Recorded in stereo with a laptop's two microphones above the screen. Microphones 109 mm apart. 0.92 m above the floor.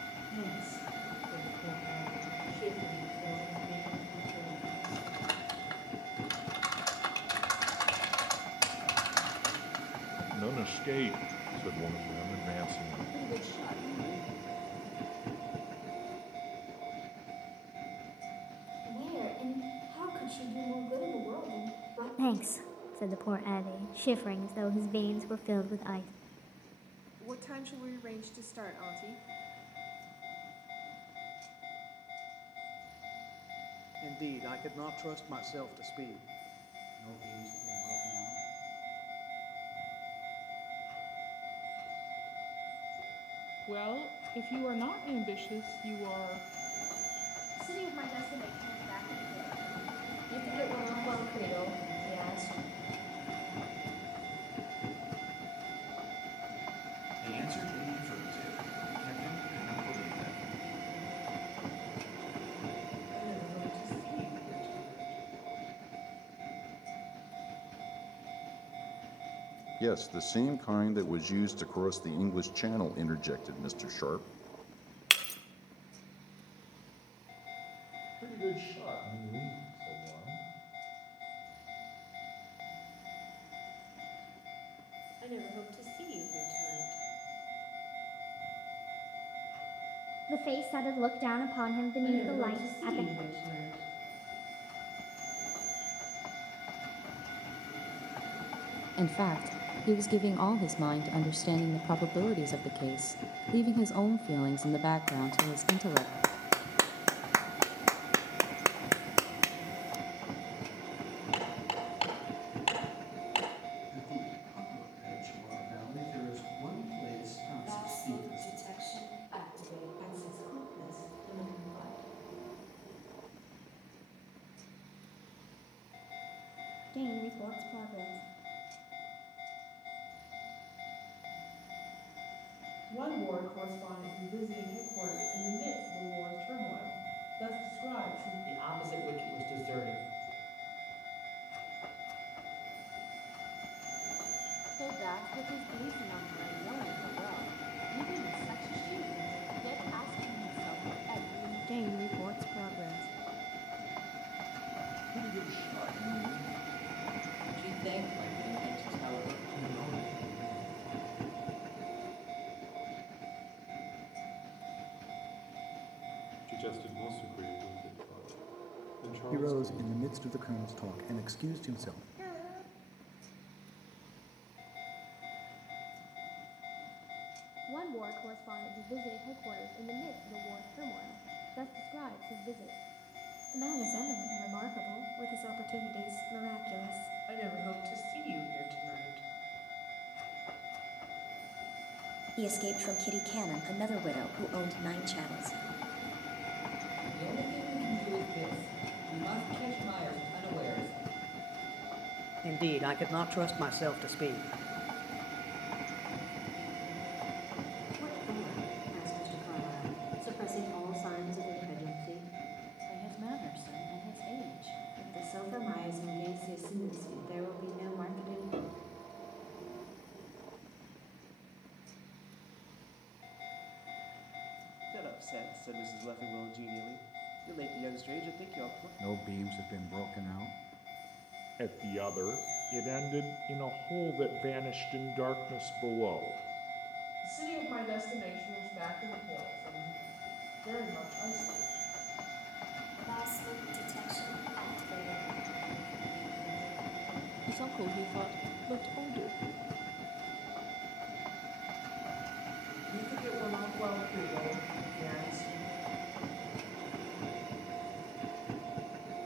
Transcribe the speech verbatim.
None escape, said one of them, advancing. Where and how could she do more good in the world than what? Thanks, said the poor Abbe, shivering as though his veins were filled with ice. What time shall we arrange to start, Auntie? Indeed, I could not trust myself to speed. No views to be broken out. Well, if you are not ambitious, you are... City of my destination is back in the day. You think it will not well, Credo? Yes. They answered in the affirmative. Captain did not believe them. Yes, the same kind that was used across the English Channel, interjected Mister Sharp. Pretty good shot, Henry, said one. I never hoped to see you here tonight. The face that had looked down upon him beneath the light at the... In fact, he was giving all his mind to understanding the probabilities of the case, leaving his own feelings in the background till his intellect. Dane reports progress. One war correspondent is visiting headquarters in the midst of the war's turmoil, thus describes the opposite wicket was deserted. So that with his gazing on her and knowing her well, even in such a shoes, yet asking himself what every Dane reports progress. Pretty good shot, mm-hmm. She thanked my being anxious, however, unknown. He rose in the midst of the colonel's talk and excused himself. One war correspondent who visited headquarters in the midst of the war's turmoil thus describes his visit. The man is eminently remarkable, with his opportunities miraculous. I never hoped to see you here tonight. He escaped from Kitty Cannon, another widow who owned nine chattels. The only thing we can do is this. We must catch Myers unawares. Indeed, I could not trust myself to speak. What for? Asked Mister Carlyle, suppressing all signs of incredulity. By his manners, sir, and his age. If the sofa Myers engages his sympathy, there will be no marketing. Don't upset, said Missus Leffingwell genially. You'll make the young stranger think you're... No beams have been broken out. At the other, it ended in a hole that vanished in darkness below. The city of my destination was back in the hills and very much isolated. Last smoke detection activated. His uncle, he thought, looked older. You think it went off well, Credo? Yes.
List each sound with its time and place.
0.3 s a woman speaking: 65° left (ahead or behind), 2.5 m; by 4.7 s 15° left (ahead or behind), 4.5 m
4.8 s typing on a keyboard: 35° left (ahead or behind), 1.3 m
10.3 s a man speaking: 15° right (ahead or behind), 0.7 m
13.1 s a man speaking: 35° left (ahead or behind), 1.5 m
18.9 s a woman speaking: 50° right (ahead or behind), 4.5 m
22.2 s a woman speaking: 20° left (ahead or behind), 0.6 m
27.2 s a woman speaking: 20° right (ahead or behind), 1.7 m
34.0 s a man speaking: 30° right (ahead or behind), 1.1 m
37.0 s a man speaking: 45° right (ahead or behind), 8 m
43.7 s a woman speaking: 65° left (ahead or behind), 1.0 m
47.6 s a woman speaking: centre (ahead or behind), 2 m
50.3 s a woman speaking: 40° left (ahead or behind), 5.5 m
57.2 s a man speaking: 10° right (ahead or behind), 6.5 m
63.1 s a woman speaking: 60° right (ahead or behind), 5 m
69.8 s a man speaking: 30° left (ahead or behind), 0.5 m
75.1 s breaking glass: centre (ahead or behind), 1.4 m
78.2 s a man speaking: 30° left (ahead or behind), 3 m
85.2 s a woman speaking: 70° right (ahead or behind), 3 m
90.3 s a woman speaking: 20° left (ahead or behind), 0.7 m
92.0 s a woman speaking: 65° right (ahead or behind), 8 m
99.0 s a woman speaking: 40° left (ahead or behind), 0.7 m
105.1 s a clap: 30° right (ahead or behind), 0.5 m
111.3 s hammering: 60° left (ahead or behind), 4 m
113.9 s a man speaking: 25° right (ahead or behind), 7.5 m
117.6 s a woman speaking: 25° left (ahead or behind), 5.5 m
120.0 s a woman speaking: 60° right (ahead or behind), 9.5 m
126.9 s a woman speaking: 55° left (ahead or behind), 1.7 m
132.9 s a woman speaking: 10° left (ahead or behind), 5 m
138.4 s a man speaking: 80° right, 5 m
144.8 s a woman speaking: 40° left (ahead or behind), 1.6 m
151.7 s a woman speaking: centre (ahead or behind), 0.7 m
155.1 s a man speaking: 40° right (ahead or behind), 1.3 m
157.6 s a man speaking: 55° right (ahead or behind), 2.5 m
159.5 s a man speaking: 50° right (ahead or behind), 8.5 m
166.5 s a man speaking: 60° left (ahead or behind), 2.5 m
169.3 s a man speaking: 30° right (ahead or behind), 0.6 m
172.2 s a child speaking: 20° right (ahead or behind), 2 m
177.7 s a woman speaking: 5° left (ahead or behind), 1.3 m
183.5 s a woman speaking: 40° right (ahead or behind), 1.6 m
187.3 s a woman speaking: 5° right (ahead or behind), 5 m
192.4 s a woman speaking: centre (ahead or behind), 1.7 m
197.1 s a man speaking: 50° right (ahead or behind), 5.5 m
202.4 s a man speaking: 15° right (ahead or behind), 0.8 m
208.0 s a woman speaking: 20° left (ahead or behind), 3 m
212.9 s a woman speaking: 15° right (ahead or behind), 1.6 m
215.0 s a woman speaking: 20° right (ahead or behind), 3 m
218.5 s a piano: 75° right (ahead or behind), 0.6 m
224.9 s a man speaking: 50° right (ahead or behind), 1.8 m
229.0 s a man speaking: 20° left (ahead or behind), 0.7 m
231.6 s a man speaking: 10° right (ahead or behind), 0.9 m
237.2 s a woman speaking: 5° left (ahead or behind), 4.5 m
243.0 s a woman speaking: 25° left (ahead or behind), 4.5 m
247.5 s a woman speaking: 50° right (ahead or behind), 0.7 m
252.9 s a woman speaking: 20° right (ahead or behind), 4.5 m